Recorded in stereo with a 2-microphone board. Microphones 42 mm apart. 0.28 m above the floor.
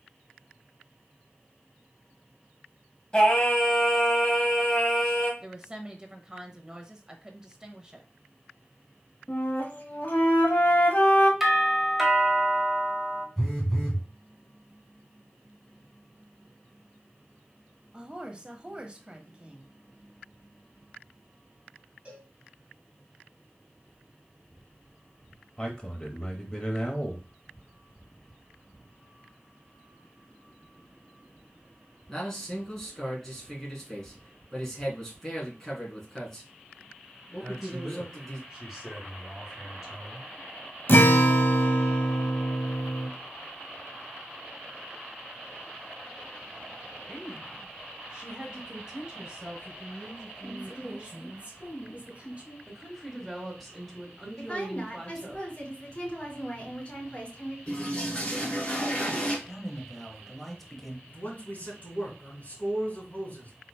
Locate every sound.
3.1 s singing: 20° left (ahead or behind), 1.2 m
5.4 s a woman speaking: 20° right (ahead or behind), 0.9 m
9.3 s a flute: 45° left (ahead or behind), 1.2 m
11.4 s a doorbell: 5° right (ahead or behind), 1.8 m
13.4 s a phone buzzing: 5° left (ahead or behind), 2 m
17.9 s a woman speaking: 25° right (ahead or behind), 1.2 m
22.1 s a cowbell: 35° right (ahead or behind), 1.9 m
25.6 s a man speaking: 20° left (ahead or behind), 0.9 m
32.1 s a man speaking: 5° left (ahead or behind), 3 m
37.4 s a man speaking: 10° right (ahead or behind), 3 m
40.9 s a guitar: 55° left (ahead or behind), 0.5 m
47.1 s a woman speaking: 25° right (ahead or behind), 3 m
50.4 s a woman speaking: 35° right (ahead or behind), 2.5 m
52.7 s a woman speaking: 5° right (ahead or behind), 1.2 m
54.4 s a woman speaking: 25° left (ahead or behind), 4 m
57.7 s a toilet flushing: 25° left (ahead or behind), 3 m
59.5 s a man speaking: 5° left (ahead or behind), 1.1 m
61.1 s a man speaking: 35° left (ahead or behind), 3 m